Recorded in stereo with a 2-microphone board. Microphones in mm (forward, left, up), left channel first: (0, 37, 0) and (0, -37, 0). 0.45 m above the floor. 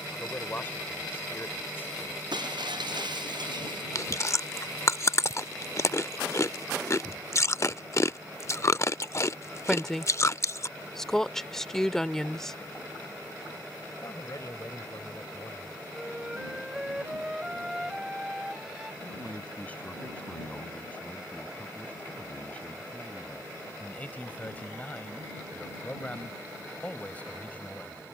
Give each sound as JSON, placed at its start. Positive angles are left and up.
{"t": 0.1, "sound": "a man speaking", "side_deg": 30}
{"t": 2.3, "sound": "breaking glass", "side_deg": -90}
{"t": 4.0, "sound": "chewing", "side_deg": 40}
{"t": 9.7, "sound": "a woman speaking", "side_deg": 5}
{"t": 13.9, "sound": "a man speaking", "side_deg": 50}
{"t": 15.9, "sound": "a flute", "side_deg": -10}
{"t": 19.0, "sound": "a man speaking", "side_deg": 20}
{"t": 23.8, "sound": "a man speaking", "side_deg": 20}